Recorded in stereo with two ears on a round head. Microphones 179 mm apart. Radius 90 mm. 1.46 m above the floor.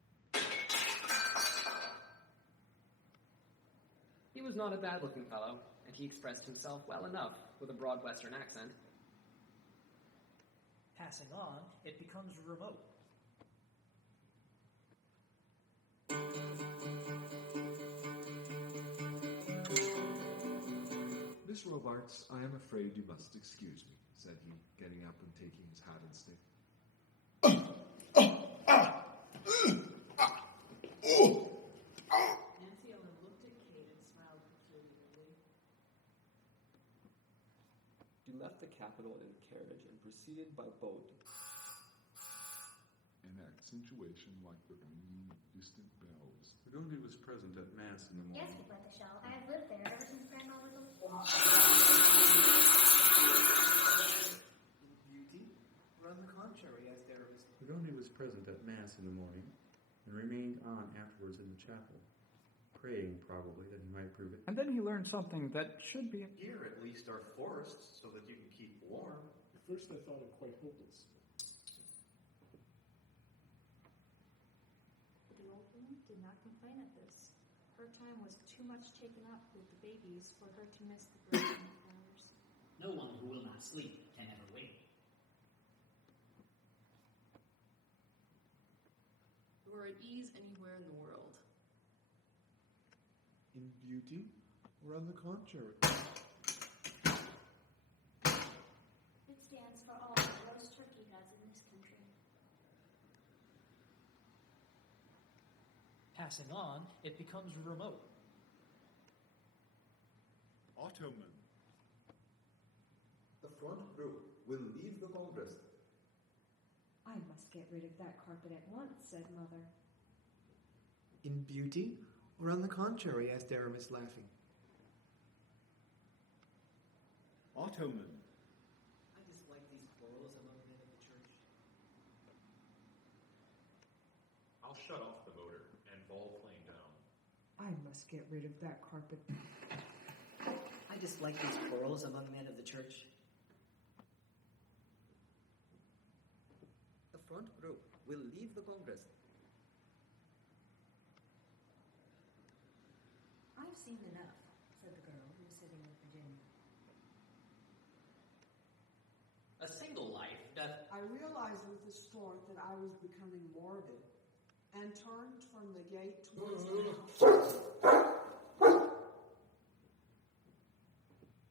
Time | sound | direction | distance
0.3 | breaking glass | 75° left (ahead or behind) | 3 m
4.3 | a man speaking | 5° left (ahead or behind) | 1.2 m
10.9 | a man speaking | 15° left (ahead or behind) | 0.9 m
16.1 | a guitar | 25° right (ahead or behind) | 0.6 m
21.4 | a man speaking | 80° left | 0.6 m
27.4 | a shout | 40° left (ahead or behind) | 0.7 m
32.6 | a woman speaking | 80° left | 2.5 m
38.3 | a man speaking | 35° right (ahead or behind) | 1.0 m
41.2 | a doorbell | 20° left (ahead or behind) | 3 m
43.2 | a man speaking | 5° left (ahead or behind) | 1.0 m
46.6 | a man speaking | 65° left (ahead or behind) | 1.2 m
48.3 | a woman speaking | 75° left (ahead or behind) | 3.5 m
49.9 | a running tap | 30° left (ahead or behind) | 0.7 m
54.8 | a man speaking | 80° left | 3 m
57.6 | a man speaking | 40° right (ahead or behind) | 0.6 m
64.5 | a man speaking | 10° left (ahead or behind) | 0.7 m
66.4 | a man speaking | 55° left (ahead or behind) | 2.5 m
69.5 | a man speaking | 35° left (ahead or behind) | 2 m
71.4 | a clink | 65° left (ahead or behind) | 3 m
75.3 | a woman speaking | 30° left (ahead or behind) | 1.1 m
81.3 | a cough | 60° left (ahead or behind) | 0.8 m
82.8 | a man speaking | 30° left (ahead or behind) | 2.0 m
89.7 | a woman speaking | 65° right (ahead or behind) | 1.0 m
93.5 | a man speaking | 35° right (ahead or behind) | 0.6 m
95.8 | a door slam | 50° left (ahead or behind) | 0.8 m
99.3 | a woman speaking | 60° left (ahead or behind) | 3.5 m
106.1 | a man speaking | 25° left (ahead or behind) | 0.7 m
110.8 | a man speaking | 75° left (ahead or behind) | 0.5 m
113.4 | a man speaking | 50° left (ahead or behind) | 2.5 m
117.0 | a woman speaking | 30° left (ahead or behind) | 1.0 m
121.2 | a man speaking | 75° right (ahead or behind) | 0.7 m
127.5 | a man speaking | 65° left (ahead or behind) | 0.6 m
129.1 | a man speaking | 75° left (ahead or behind) | 3.5 m
134.6 | a man speaking | 15° left (ahead or behind) | 3.5 m
137.6 | a woman speaking | 40° right (ahead or behind) | 0.6 m
139.3 | a zipper | 50° right (ahead or behind) | 1.6 m
140.9 | a man speaking | 75° left (ahead or behind) | 1.4 m
147.1 | a man speaking | 55° right (ahead or behind) | 0.6 m
153.6 | a woman speaking | 45° right (ahead or behind) | 1.5 m
159.6 | a man speaking | 65° left (ahead or behind) | 3 m
160.9 | a woman speaking | 20° left (ahead or behind) | 4 m
166.4 | a dog barking | 35° right (ahead or behind) | 1.2 m